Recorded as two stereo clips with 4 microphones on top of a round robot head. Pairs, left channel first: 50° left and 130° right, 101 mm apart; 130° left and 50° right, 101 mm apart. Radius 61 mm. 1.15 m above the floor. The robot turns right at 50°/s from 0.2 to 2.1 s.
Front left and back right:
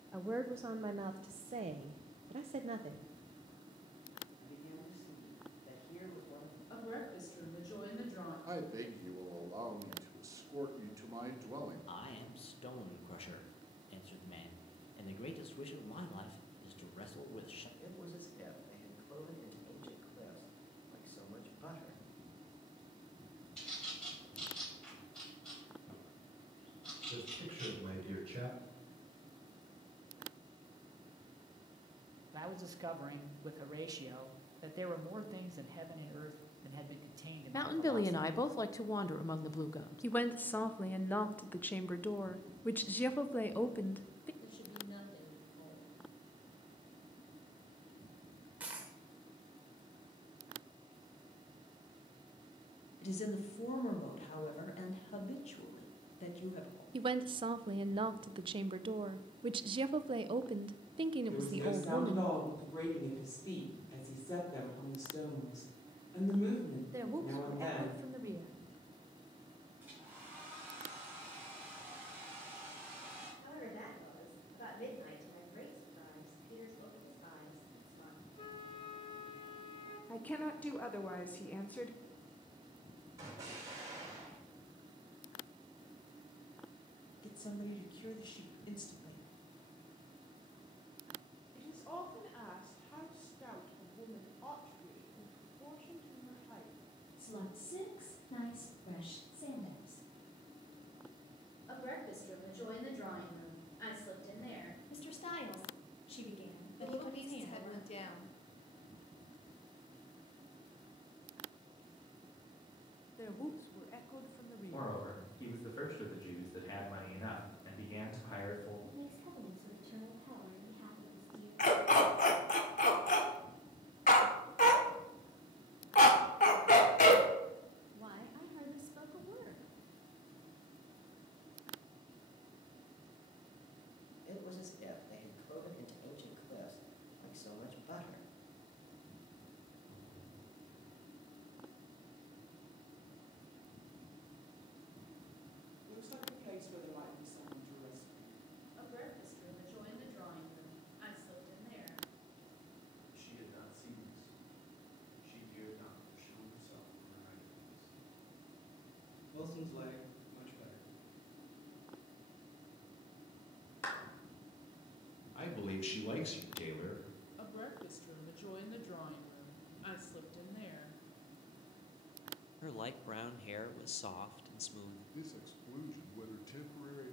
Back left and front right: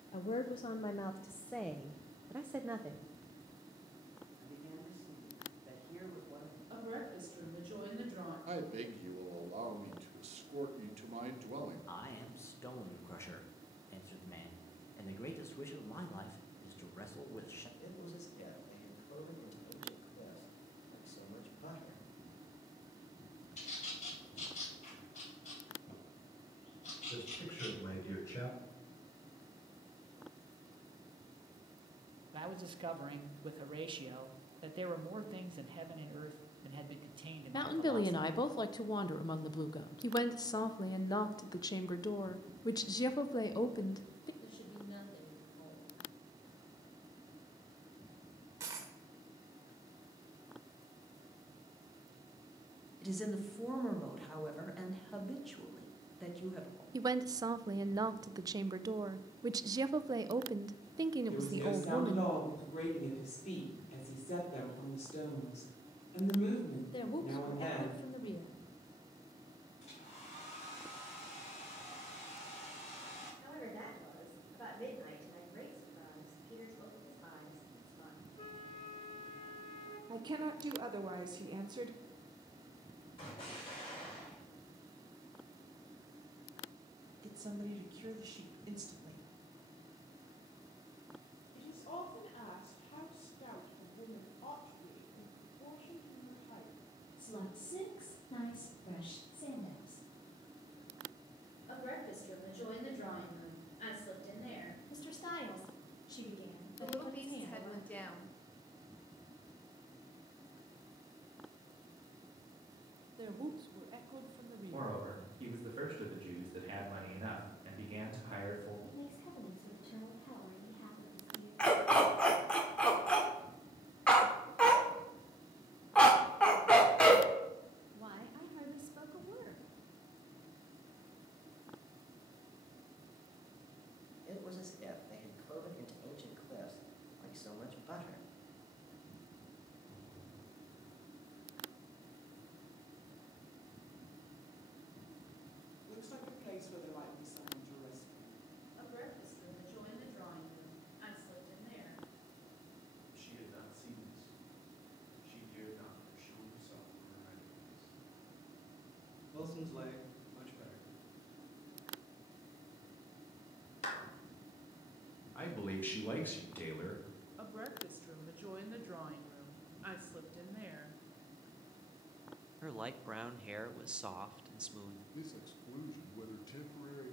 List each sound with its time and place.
0.1 s a woman speaking: 145° left, 0.5 m; by 3.1 s 120° right, 0.5 m
4.4 s a man speaking: 25° left, 3 m
6.7 s a woman speaking: 5° right, 3 m
8.5 s a man speaking: 70° right, 1.2 m
11.9 s a man speaking: 70° left, 1.3 m
17.8 s a man speaking: 120° left, 1.9 m
23.6 s a bird: 130° left, 5 m
27.1 s a man speaking: 165° right, 5 m
32.3 s a man speaking: 80° right, 1.0 m
37.5 s a woman speaking: 95° left, 0.7 m
40.0 s a woman speaking: 110° left, 0.7 m
44.4 s a woman speaking: 90° left, 2 m
48.6 s a dropped coin: 70° right, 0.9 m
53.0 s a woman speaking: 45° left, 1.5 m
56.9 s a woman speaking: 100° right, 0.5 m
61.3 s a woman speaking: 110° left, 3.5 m
66.9 s a woman speaking: 170° left, 1.0 m
69.8 s a hair dryer: 155° left, 4.5 m
73.4 s a woman speaking: 55° left, 3.5 m
78.4 s a flute: 85° left, 1.0 m
80.1 s a woman speaking: 25° right, 0.9 m
83.2 s an explosion: 170° left, 5 m
87.2 s a woman speaking: 5° left, 1.7 m
91.5 s a woman speaking: 125° left, 1.2 m
97.2 s a woman speaking: 85° left, 2 m
101.7 s a woman speaking: 115° left, 3.5 m
104.9 s a woman speaking: 75° left, 1.8 m
106.8 s a woman speaking: 60° left, 1.4 m
113.2 s a woman speaking: 15° right, 1.0 m
114.7 s a man speaking: 10° right, 2.5 m
118.8 s a woman speaking: 175° left, 1.9 m
121.6 s a dog barking: 50° left, 1.3 m
127.9 s a woman speaking: 90° right, 0.9 m
134.2 s a man speaking: 50° left, 1.5 m
139.9 s an explosion: 40° left, 4 m
145.9 s a woman speaking: 170° right, 3 m
148.8 s a woman speaking: 140° left, 4.5 m
153.1 s a man speaking: 40° left, 4.5 m
159.3 s a man speaking: 45° left, 2.5 m
163.8 s a clap: 115° left, 2 m
165.3 s a man speaking: 60° left, 2 m
167.4 s a woman speaking: 25° left, 1.1 m
172.6 s a man speaking: 30° left, 0.6 m
175.1 s a man speaking: 90° left, 1.0 m